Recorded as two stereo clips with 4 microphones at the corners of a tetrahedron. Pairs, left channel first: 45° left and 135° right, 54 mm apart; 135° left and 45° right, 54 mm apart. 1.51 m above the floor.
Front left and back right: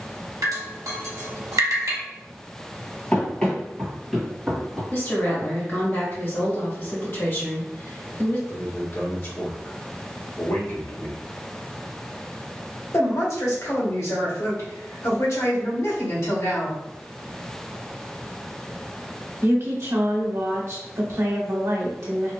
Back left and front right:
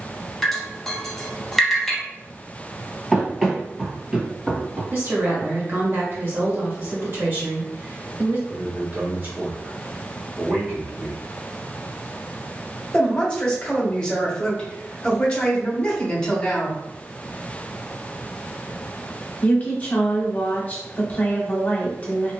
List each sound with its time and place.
0.4 s dripping: 140° right, 0.9 m
3.1 s running footsteps: 35° left, 1.6 m; by 4.8 s 50° right, 1.6 m
4.9 s a woman speaking: 5° right, 1.8 m
8.5 s a man speaking: 10° left, 1.5 m
12.9 s a man speaking: 60° left, 1.5 m
19.4 s a woman speaking: 165° right, 1.2 m